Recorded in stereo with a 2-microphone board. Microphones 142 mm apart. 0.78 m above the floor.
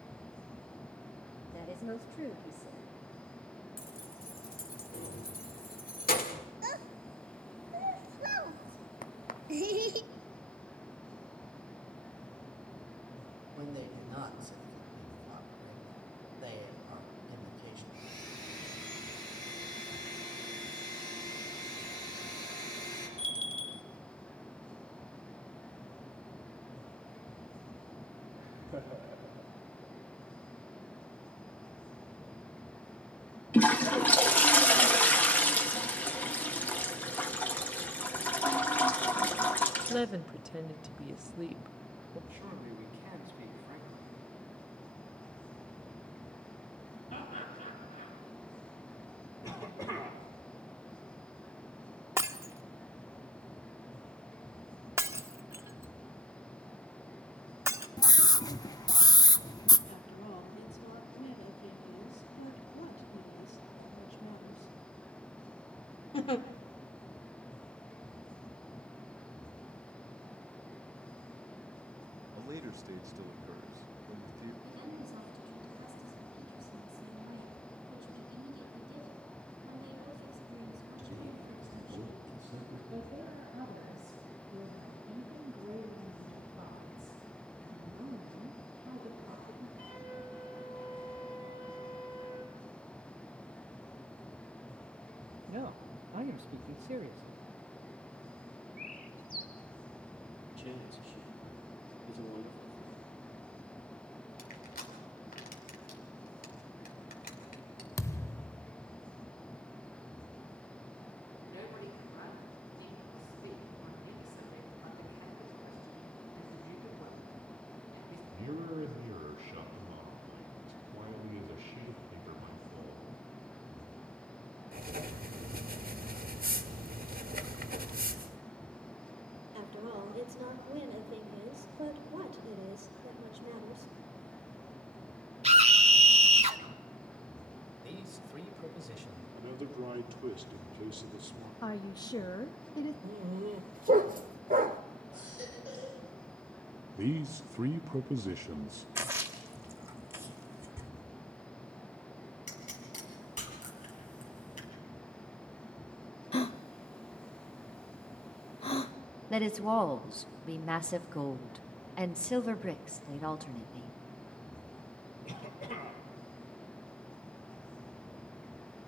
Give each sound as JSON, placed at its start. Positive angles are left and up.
{"t": 1.5, "sound": "a woman speaking", "side_deg": 20, "distance_m": 1.2}
{"t": 3.8, "sound": "keys jangling", "side_deg": 80, "distance_m": 1.7}
{"t": 6.6, "sound": "a child speaking", "side_deg": -80, "distance_m": 0.6}
{"t": 9.0, "sound": "a crack", "side_deg": 65, "distance_m": 0.9}
{"t": 13.5, "sound": "a man speaking", "side_deg": -30, "distance_m": 3.5}
{"t": 17.9, "sound": "a blender", "side_deg": 30, "distance_m": 9.0}
{"t": 23.2, "sound": "a bell", "side_deg": -35, "distance_m": 1.1}
{"t": 28.4, "sound": "laughter", "side_deg": -20, "distance_m": 1.3}
{"t": 33.5, "sound": "a toilet flushing", "side_deg": 10, "distance_m": 1.1}
{"t": 39.9, "sound": "a woman speaking", "side_deg": -5, "distance_m": 0.7}
{"t": 42.3, "sound": "a man speaking", "side_deg": -15, "distance_m": 6.0}
{"t": 47.1, "sound": "laughter", "side_deg": 60, "distance_m": 8.0}
{"t": 49.4, "sound": "a cough", "side_deg": 20, "distance_m": 3.0}
{"t": 52.2, "sound": "breaking glass", "side_deg": -20, "distance_m": 0.7}
{"t": 58.0, "sound": "a scream", "side_deg": 25, "distance_m": 0.8}
{"t": 59.9, "sound": "a woman speaking", "side_deg": 50, "distance_m": 2.5}
{"t": 66.1, "sound": "a giggle", "side_deg": 40, "distance_m": 1.1}
{"t": 72.3, "sound": "a man speaking", "side_deg": -20, "distance_m": 0.7}
{"t": 74.6, "sound": "a woman speaking", "side_deg": -30, "distance_m": 8.5}
{"t": 81.0, "sound": "a man speaking", "side_deg": -20, "distance_m": 5.5}
{"t": 82.9, "sound": "a woman speaking", "side_deg": 0, "distance_m": 9.5}
{"t": 89.8, "sound": "a flute", "side_deg": 85, "distance_m": 6.0}
{"t": 95.5, "sound": "a man speaking", "side_deg": -50, "distance_m": 0.5}
{"t": 98.8, "sound": "a bird", "side_deg": 70, "distance_m": 1.4}
{"t": 100.6, "sound": "a man speaking", "side_deg": 45, "distance_m": 9.5}
{"t": 104.4, "sound": "crushing", "side_deg": 75, "distance_m": 2.5}
{"t": 108.0, "sound": "a thud", "side_deg": 20, "distance_m": 0.5}
{"t": 111.5, "sound": "a woman speaking", "side_deg": 25, "distance_m": 9.5}
{"t": 118.3, "sound": "a man speaking", "side_deg": -45, "distance_m": 3.0}
{"t": 124.7, "sound": "writing", "side_deg": -80, "distance_m": 1.2}
{"t": 129.5, "sound": "a woman speaking", "side_deg": -45, "distance_m": 2.5}
{"t": 135.4, "sound": "a scream", "side_deg": -45, "distance_m": 1.0}
{"t": 137.8, "sound": "a man speaking", "side_deg": -5, "distance_m": 2.0}
{"t": 139.3, "sound": "a man speaking", "side_deg": -35, "distance_m": 2.0}
{"t": 141.6, "sound": "a woman speaking", "side_deg": 25, "distance_m": 0.8}
{"t": 143.0, "sound": "a dog barking", "side_deg": -70, "distance_m": 0.9}
{"t": 145.1, "sound": "a baby crying", "side_deg": -10, "distance_m": 9.0}
{"t": 147.0, "sound": "a man speaking", "side_deg": -20, "distance_m": 0.5}
{"t": 148.9, "sound": "a splash", "side_deg": -15, "distance_m": 1.3}
{"t": 152.5, "sound": "a pop", "side_deg": 55, "distance_m": 3.5}
{"t": 156.3, "sound": "a gasp", "side_deg": 40, "distance_m": 0.7}
{"t": 159.3, "sound": "a woman speaking", "side_deg": 5, "distance_m": 0.9}
{"t": 165.2, "sound": "a cough", "side_deg": 65, "distance_m": 3.5}